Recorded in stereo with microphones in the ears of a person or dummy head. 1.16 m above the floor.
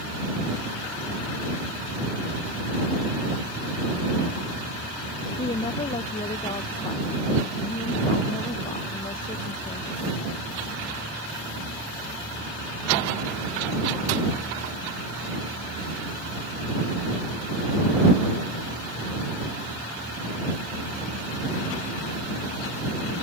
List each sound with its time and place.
5.4 s a woman speaking: 25° left (ahead or behind)